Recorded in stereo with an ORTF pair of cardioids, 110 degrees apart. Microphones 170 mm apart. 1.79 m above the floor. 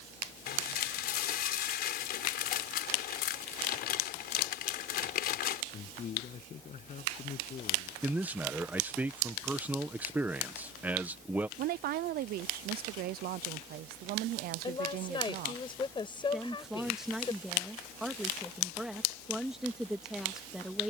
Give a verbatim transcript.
In this matter, I speak from personal experience, as well. When they finally reached Mister Gray's lodging place, the woman who answered Virginia's knock, he was with us so then happy. Florence Nightingale, hardly taking breath, plunged into the task that awaited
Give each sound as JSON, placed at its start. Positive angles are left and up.
{"t": 0.5, "sound": "dishes clattering", "azimuth_deg": 70}
{"t": 5.7, "sound": "a man speaking", "azimuth_deg": 45}
{"t": 8.0, "sound": "a man speaking", "azimuth_deg": -10}
{"t": 11.6, "sound": "a woman speaking", "azimuth_deg": -60}
{"t": 14.6, "sound": "a woman speaking", "azimuth_deg": 30}
{"t": 16.3, "sound": "a woman speaking", "azimuth_deg": -5}